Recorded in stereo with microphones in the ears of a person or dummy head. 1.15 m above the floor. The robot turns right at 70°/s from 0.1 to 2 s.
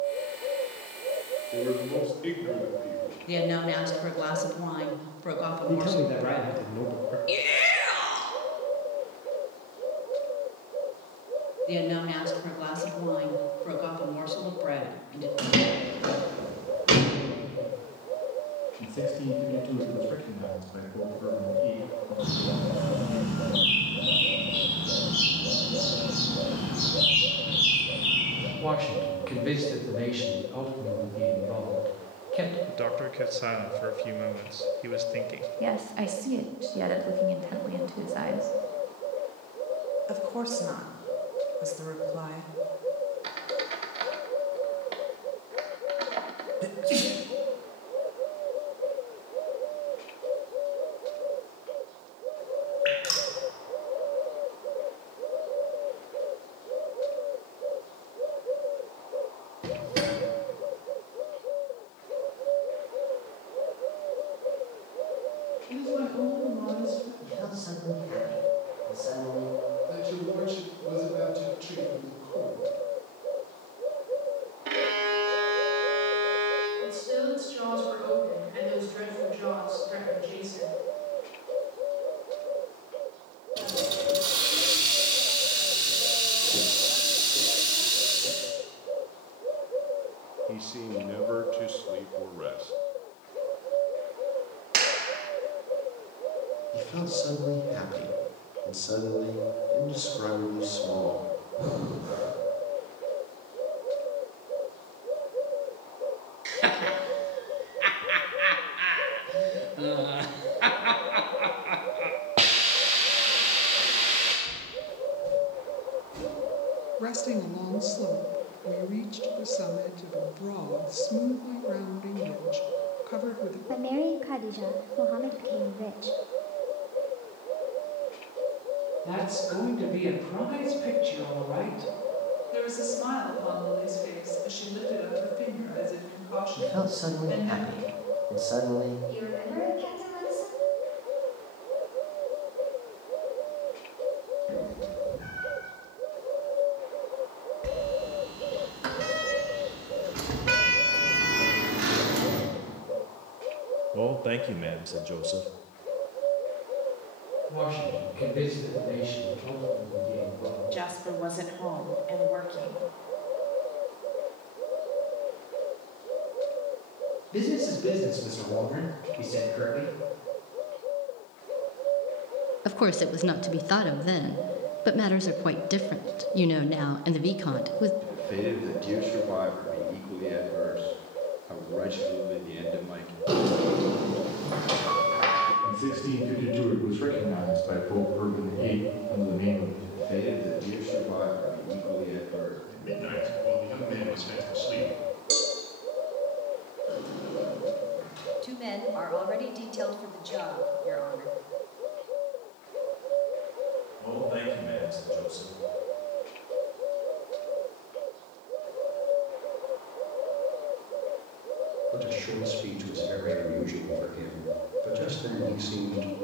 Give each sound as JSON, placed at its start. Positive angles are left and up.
{"t": 1.5, "sound": "a man speaking", "azimuth_deg": -25, "distance_m": 2.5}
{"t": 3.3, "sound": "a woman speaking", "side_deg": 55, "distance_m": 1.7}
{"t": 5.7, "sound": "a man speaking", "side_deg": 45, "distance_m": 0.8}
{"t": 7.3, "sound": "a shout", "side_deg": 70, "distance_m": 0.9}
{"t": 11.7, "sound": "a woman speaking", "side_deg": 55, "distance_m": 2.0}
{"t": 15.4, "sound": "a door slam", "side_deg": -75, "distance_m": 3.5}
{"t": 18.8, "sound": "a man speaking", "side_deg": 80, "distance_m": 1.7}
{"t": 22.2, "sound": "a bird", "side_deg": 65, "distance_m": 3.5}
{"t": 28.6, "sound": "a man speaking", "side_deg": -5, "distance_m": 2.5}
{"t": 32.7, "sound": "a man speaking", "side_deg": -50, "distance_m": 0.7}
{"t": 35.6, "sound": "a woman speaking", "side_deg": -45, "distance_m": 0.8}
{"t": 40.1, "sound": "a woman speaking", "side_deg": -15, "distance_m": 1.8}
{"t": 43.2, "sound": "a squeak", "side_deg": -35, "distance_m": 0.9}
{"t": 46.6, "sound": "a sneeze", "side_deg": -60, "distance_m": 1.3}
{"t": 52.9, "sound": "dripping", "side_deg": 70, "distance_m": 2.0}
{"t": 59.6, "sound": "a drawer", "side_deg": -50, "distance_m": 1.8}
{"t": 65.7, "sound": "a woman speaking", "side_deg": 40, "distance_m": 4.5}
{"t": 67.2, "sound": "a man speaking", "side_deg": 15, "distance_m": 5.5}
{"t": 69.9, "sound": "a man speaking", "side_deg": -65, "distance_m": 4.0}
{"t": 74.7, "sound": "a violin", "side_deg": -45, "distance_m": 1.0}
{"t": 76.8, "sound": "a woman speaking", "side_deg": -70, "distance_m": 5.0}
{"t": 83.6, "sound": "a hiss", "side_deg": -20, "distance_m": 1.2}
{"t": 90.5, "sound": "a man speaking", "side_deg": -10, "distance_m": 0.7}
{"t": 94.7, "sound": "a clap", "side_deg": -55, "distance_m": 0.8}
{"t": 96.7, "sound": "a man speaking", "side_deg": 70, "distance_m": 1.9}
{"t": 101.6, "sound": "breathing", "side_deg": -35, "distance_m": 2.5}
{"t": 106.5, "sound": "laughter", "side_deg": -55, "distance_m": 0.9}
{"t": 112.4, "sound": "a hiss", "side_deg": -30, "distance_m": 1.1}
{"t": 114.5, "sound": "a whoosh", "side_deg": -45, "distance_m": 4.0}
{"t": 117.0, "sound": "a woman speaking", "side_deg": 60, "distance_m": 1.3}
{"t": 123.7, "sound": "a woman speaking", "side_deg": -15, "distance_m": 0.5}
{"t": 129.0, "sound": "a woman speaking", "side_deg": 20, "distance_m": 6.5}
{"t": 132.5, "sound": "a woman speaking", "side_deg": 75, "distance_m": 3.0}
{"t": 136.6, "sound": "a man speaking", "side_deg": -20, "distance_m": 1.1}
{"t": 139.1, "sound": "a woman speaking", "side_deg": 10, "distance_m": 5.0}
{"t": 144.5, "sound": "a cat meowing", "side_deg": 35, "distance_m": 3.0}
{"t": 147.6, "sound": "a sliding door", "side_deg": -60, "distance_m": 1.2}
{"t": 153.9, "sound": "a man speaking", "side_deg": -35, "distance_m": 0.5}
{"t": 157.5, "sound": "a man speaking", "side_deg": 45, "distance_m": 4.5}
{"t": 160.7, "sound": "a woman speaking", "side_deg": 10, "distance_m": 2.0}
{"t": 167.3, "sound": "a man speaking", "side_deg": 45, "distance_m": 1.9}
{"t": 172.7, "sound": "a woman speaking", "side_deg": 65, "distance_m": 0.5}
{"t": 178.0, "sound": "a man speaking", "side_deg": -10, "distance_m": 2.5}
{"t": 183.3, "sound": "a sliding door", "side_deg": -30, "distance_m": 2.5}
{"t": 185.6, "sound": "a man speaking", "side_deg": 20, "distance_m": 2.5}
{"t": 189.8, "sound": "a man speaking", "side_deg": 65, "distance_m": 1.8}
{"t": 192.7, "sound": "a man speaking", "side_deg": 75, "distance_m": 4.0}
{"t": 195.3, "sound": "a cowbell", "side_deg": -55, "distance_m": 1.5}
{"t": 196.9, "sound": "a sliding door", "side_deg": 65, "distance_m": 2.5}
{"t": 198.4, "sound": "a woman speaking", "side_deg": 0, "distance_m": 1.9}
{"t": 204.0, "sound": "a man speaking", "side_deg": 85, "distance_m": 6.0}
{"t": 211.9, "sound": "a man speaking", "side_deg": -55, "distance_m": 3.0}